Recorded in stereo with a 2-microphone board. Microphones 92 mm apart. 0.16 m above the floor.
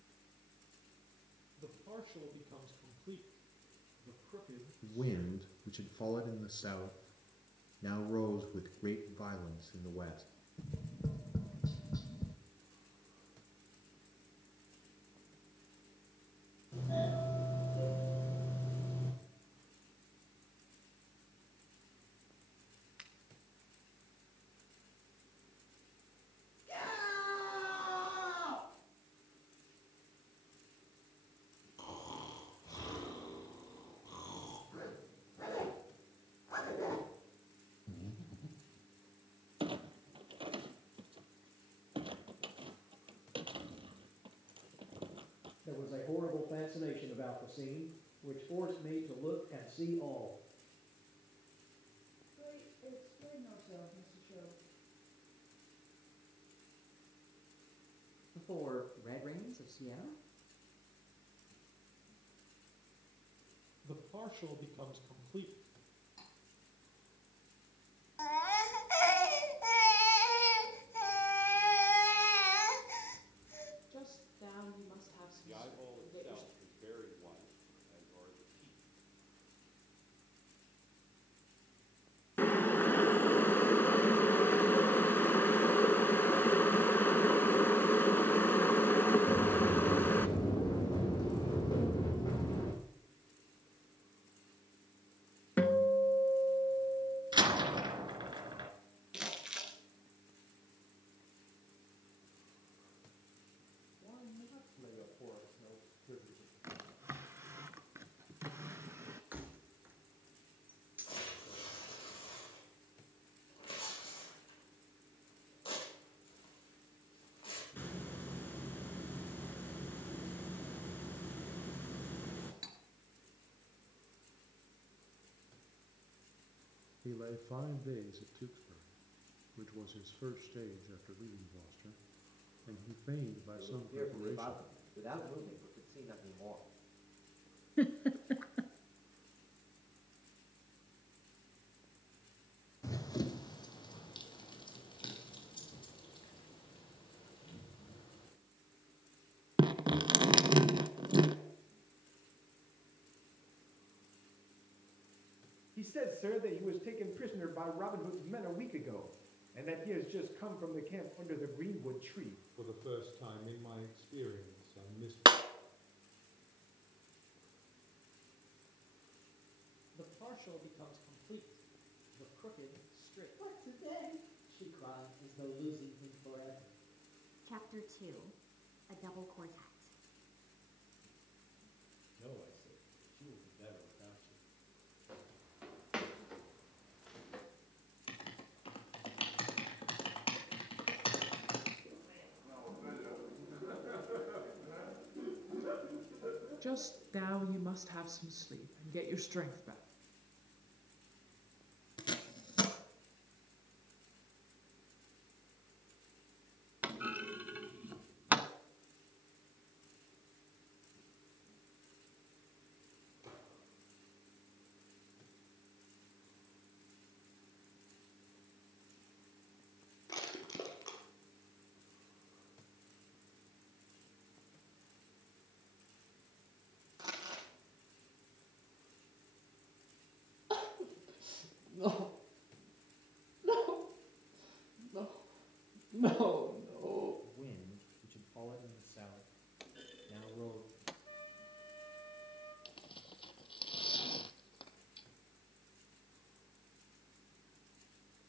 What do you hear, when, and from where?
1.6 s a man speaking: 60° right (ahead or behind), 3.5 m; by 5.4 s 30° right (ahead or behind), 3 m
4.8 s a man speaking: 55° left (ahead or behind), 2.5 m
10.6 s tapping: 40° left (ahead or behind), 1.3 m
16.7 s a doorbell: 25° left (ahead or behind), 8.5 m
23.0 s a finger snap: 15° right (ahead or behind), 1.8 m
26.7 s a scream: 20° left (ahead or behind), 7.5 m
31.8 s snoring: 40° left (ahead or behind), 4 m
34.7 s a zipper: 35° left (ahead or behind), 7.5 m
37.9 s breathing: 60° left (ahead or behind), 2 m
39.6 s a clunk: 70° right (ahead or behind), 0.8 m
45.6 s a man speaking: 25° left (ahead or behind), 3.5 m
52.4 s a woman speaking: 30° left (ahead or behind), 9 m
58.4 s a man speaking: 45° left (ahead or behind), 3 m
63.8 s a man speaking: 55° right (ahead or behind), 4 m
66.2 s cutlery clinking: 40° left (ahead or behind), 5 m
68.2 s a baby crying: 25° left (ahead or behind), 1.2 m
73.9 s a woman speaking: 55° left (ahead or behind), 6.5 m
75.4 s a man speaking: 15° right (ahead or behind), 3.5 m
82.4 s boiling: 20° left (ahead or behind), 1.1 m
89.3 s a sliding door: 50° left (ahead or behind), 5 m
95.6 s a guitar: 15° left (ahead or behind), 1.7 m
97.3 s a door slam: 55° right (ahead or behind), 1.8 m
99.1 s crumpling: 10° right (ahead or behind), 3 m
104.0 s a man speaking: 75° left (ahead or behind), 7.5 m
106.6 s a drawer: 30° right (ahead or behind), 1.1 m
109.3 s keys jangling: 20° right (ahead or behind), 2 m
111.1 s tearing paper: 80° left, 6 m
117.7 s a hiss: 20° left (ahead or behind), 2.5 m
122.6 s cutlery clinking: 45° right (ahead or behind), 1.8 m
127.0 s a man speaking: 45° right (ahead or behind), 2.5 m
133.6 s a man speaking: 25° right (ahead or behind), 6 m
137.8 s a giggle: 15° left (ahead or behind), 1.2 m
142.8 s running footsteps: 35° left (ahead or behind), 1.2 m; by 148.3 s 65° left (ahead or behind), 8 m
149.6 s dripping: 60° right (ahead or behind), 0.7 m
155.8 s a man speaking: 20° right (ahead or behind), 4.5 m
162.6 s a man speaking: 60° right (ahead or behind), 5 m
165.2 s breaking glass: 55° right (ahead or behind), 0.8 m
169.9 s a man speaking: 45° left (ahead or behind), 4 m
173.4 s a man speaking: 80° left, 8 m
177.4 s a woman speaking: 35° right (ahead or behind), 2.5 m
182.2 s a man speaking: 20° left (ahead or behind), 6.5 m
185.1 s footsteps: 20° right (ahead or behind), 4.5 m; by 187.5 s 15° left (ahead or behind), 3.5 m
188.1 s writing: 85° left, 2 m
191.8 s laughter: 35° right (ahead or behind), 3.5 m
196.6 s a woman speaking: 40° right (ahead or behind), 2 m
202.0 s tape being pulled: 55° left (ahead or behind), 1.5 m
206.8 s a clunk: 20° right (ahead or behind), 1.0 m
213.2 s a gunshot: 40° right (ahead or behind), 5.5 m
220.1 s crushing: 45° left (ahead or behind), 3 m
227.0 s crumpling: 45° right (ahead or behind), 5 m
230.5 s crying: 65° right (ahead or behind), 3.5 m
237.2 s a man speaking: 25° left (ahead or behind), 3.5 m
239.6 s a clunk: centre (ahead or behind), 0.7 m
241.1 s a flute: 65° left (ahead or behind), 1.8 m
242.7 s tearing paper: 75° left (ahead or behind), 0.8 m